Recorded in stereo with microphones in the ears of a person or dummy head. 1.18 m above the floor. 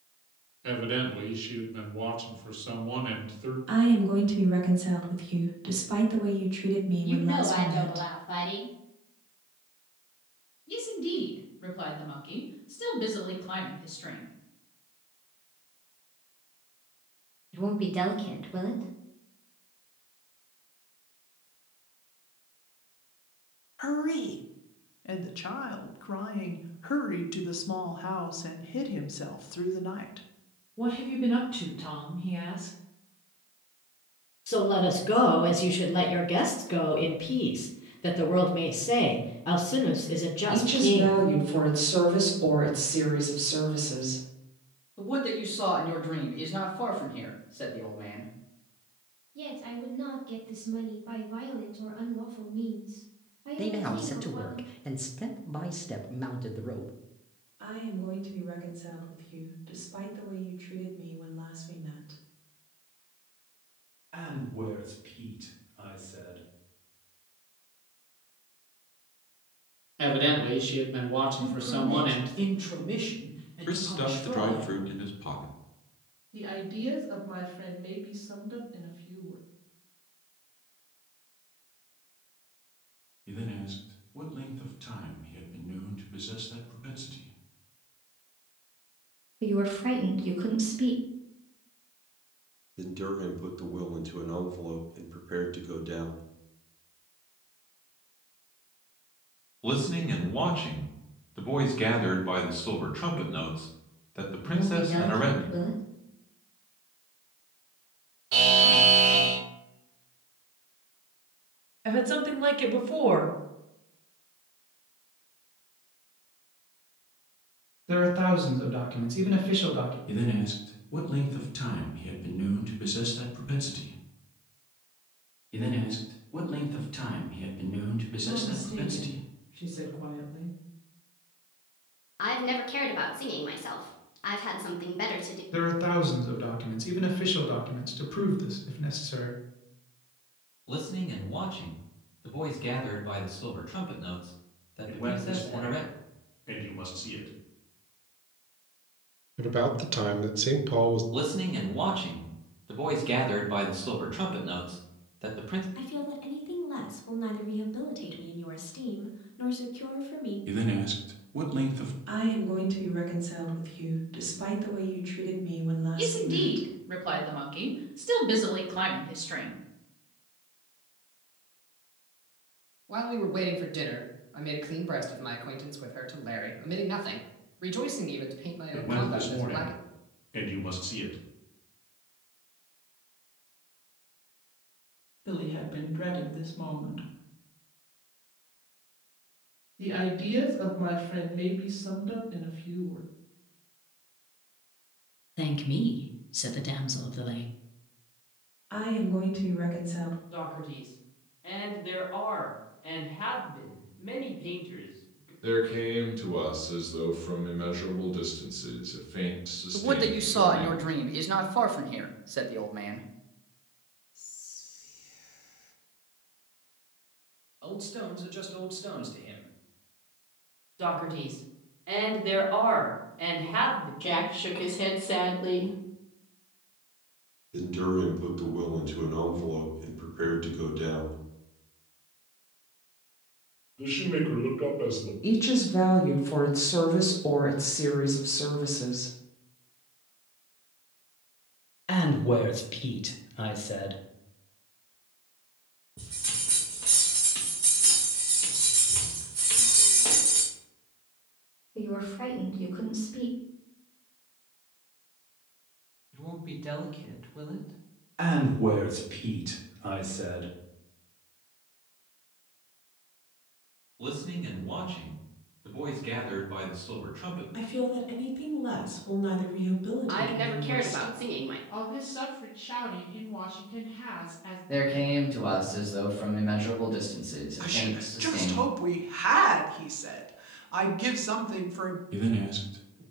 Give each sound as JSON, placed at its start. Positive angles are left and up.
{"t": 0.6, "sound": "a man speaking", "side_deg": -65, "distance_m": 1.4}
{"t": 3.7, "sound": "a woman speaking", "side_deg": -90, "distance_m": 1.5}
{"t": 7.0, "sound": "a woman speaking", "side_deg": 45, "distance_m": 1.8}
{"t": 10.7, "sound": "a woman speaking", "side_deg": 50, "distance_m": 1.6}
{"t": 17.5, "sound": "a woman speaking", "side_deg": -5, "distance_m": 0.9}
{"t": 23.8, "sound": "a woman speaking", "side_deg": 75, "distance_m": 0.5}
{"t": 30.8, "sound": "a woman speaking", "side_deg": 0, "distance_m": 0.8}
{"t": 34.5, "sound": "a woman speaking", "side_deg": 35, "distance_m": 0.6}
{"t": 40.5, "sound": "a woman speaking", "side_deg": -80, "distance_m": 2.5}
{"t": 45.0, "sound": "a man speaking", "side_deg": 5, "distance_m": 2.0}
{"t": 49.4, "sound": "a woman speaking", "side_deg": -80, "distance_m": 1.2}
{"t": 53.6, "sound": "a man speaking", "side_deg": 5, "distance_m": 0.5}
{"t": 57.6, "sound": "a woman speaking", "side_deg": -70, "distance_m": 2.5}
{"t": 64.1, "sound": "a man speaking", "side_deg": -40, "distance_m": 1.9}
{"t": 70.0, "sound": "a man speaking", "side_deg": -75, "distance_m": 1.8}
{"t": 71.4, "sound": "a man speaking", "side_deg": -20, "distance_m": 1.0}
{"t": 73.7, "sound": "a man speaking", "side_deg": 65, "distance_m": 0.9}
{"t": 76.3, "sound": "a woman speaking", "side_deg": -65, "distance_m": 1.8}
{"t": 83.3, "sound": "a man speaking", "side_deg": 0, "distance_m": 1.3}
{"t": 89.4, "sound": "a woman speaking", "side_deg": -35, "distance_m": 0.8}
{"t": 92.8, "sound": "a man speaking", "side_deg": -20, "distance_m": 0.6}
{"t": 99.6, "sound": "a man speaking", "side_deg": 5, "distance_m": 1.1}
{"t": 104.5, "sound": "a woman speaking", "side_deg": 70, "distance_m": 1.1}
{"t": 108.3, "sound": "a buzzer", "side_deg": -70, "distance_m": 1.8}
{"t": 111.8, "sound": "a woman speaking", "side_deg": -45, "distance_m": 1.1}
{"t": 117.9, "sound": "a man speaking", "side_deg": -85, "distance_m": 1.7}
{"t": 120.1, "sound": "a man speaking", "side_deg": 65, "distance_m": 1.3}
{"t": 125.5, "sound": "a man speaking", "side_deg": 0, "distance_m": 2.0}
{"t": 128.2, "sound": "a woman speaking", "side_deg": -60, "distance_m": 2.0}
{"t": 132.2, "sound": "a woman speaking", "side_deg": 45, "distance_m": 0.8}
{"t": 135.5, "sound": "a man speaking", "side_deg": 80, "distance_m": 1.1}
{"t": 140.7, "sound": "a man speaking", "side_deg": 90, "distance_m": 1.4}
{"t": 144.9, "sound": "a man speaking", "side_deg": 15, "distance_m": 1.7}
{"t": 149.4, "sound": "a man speaking", "side_deg": -35, "distance_m": 0.7}
{"t": 151.1, "sound": "a man speaking", "side_deg": -30, "distance_m": 1.1}
{"t": 155.8, "sound": "a woman speaking", "side_deg": 75, "distance_m": 0.9}
{"t": 160.5, "sound": "a man speaking", "side_deg": -55, "distance_m": 1.0}
{"t": 162.1, "sound": "a woman speaking", "side_deg": -65, "distance_m": 2.0}
{"t": 165.9, "sound": "a woman speaking", "side_deg": -40, "distance_m": 1.1}
{"t": 172.9, "sound": "a man speaking", "side_deg": -85, "distance_m": 1.3}
{"t": 178.7, "sound": "a man speaking", "side_deg": 45, "distance_m": 1.2}
{"t": 185.2, "sound": "a woman speaking", "side_deg": 45, "distance_m": 1.5}
{"t": 189.8, "sound": "a woman speaking", "side_deg": -55, "distance_m": 2.5}
{"t": 195.4, "sound": "a woman speaking", "side_deg": 50, "distance_m": 0.8}
{"t": 198.7, "sound": "a woman speaking", "side_deg": 5, "distance_m": 1.6}
{"t": 200.3, "sound": "a man speaking", "side_deg": 30, "distance_m": 1.6}
{"t": 205.4, "sound": "a man speaking", "side_deg": -85, "distance_m": 1.8}
{"t": 209.7, "sound": "a man speaking", "side_deg": -70, "distance_m": 0.6}
{"t": 214.2, "sound": "whispering", "side_deg": 70, "distance_m": 1.2}
{"t": 217.6, "sound": "a man speaking", "side_deg": -80, "distance_m": 2.0}
{"t": 220.8, "sound": "a man speaking", "side_deg": -75, "distance_m": 2.0}
{"t": 224.0, "sound": "a woman speaking", "side_deg": 30, "distance_m": 1.4}
{"t": 227.5, "sound": "a man speaking", "side_deg": -75, "distance_m": 2.0}
{"t": 233.8, "sound": "a man speaking", "side_deg": -10, "distance_m": 2.5}
{"t": 235.2, "sound": "a woman speaking", "side_deg": 15, "distance_m": 0.7}
{"t": 241.9, "sound": "a man speaking", "side_deg": 35, "distance_m": 0.6}
{"t": 246.0, "sound": "a bell", "side_deg": -20, "distance_m": 0.8}
{"t": 251.8, "sound": "a woman speaking", "side_deg": 15, "distance_m": 2.5}
{"t": 256.1, "sound": "a woman speaking", "side_deg": -10, "distance_m": 1.0}
{"t": 258.2, "sound": "a man speaking", "side_deg": -55, "distance_m": 2.0}
{"t": 264.0, "sound": "a man speaking", "side_deg": -45, "distance_m": 2.0}
{"t": 267.5, "sound": "a woman speaking", "side_deg": 65, "distance_m": 1.4}
{"t": 270.1, "sound": "a woman speaking", "side_deg": -60, "distance_m": 0.6}
{"t": 271.7, "sound": "a woman speaking", "side_deg": 25, "distance_m": 0.8}
{"t": 274.7, "sound": "a man speaking", "side_deg": 0, "distance_m": 1.3}
{"t": 277.6, "sound": "a woman speaking", "side_deg": -70, "distance_m": 0.9}
{"t": 282.1, "sound": "a man speaking", "side_deg": -85, "distance_m": 1.5}